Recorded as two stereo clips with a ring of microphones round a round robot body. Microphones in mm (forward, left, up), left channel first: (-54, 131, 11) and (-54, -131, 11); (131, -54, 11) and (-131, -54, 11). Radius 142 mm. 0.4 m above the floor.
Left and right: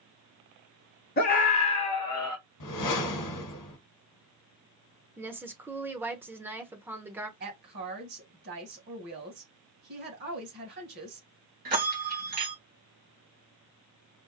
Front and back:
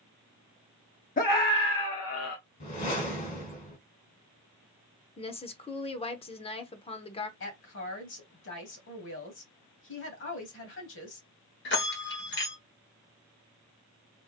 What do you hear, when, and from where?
1.2 s a scream: 50° left, 1.2 m; by 2.4 s 10° left, 1.8 m
2.6 s a whoosh: 65° left, 1.1 m
5.2 s a woman speaking: 20° right, 0.8 m
7.4 s a woman speaking: 35° right, 2 m
11.7 s a bell: 35° right, 2.5 m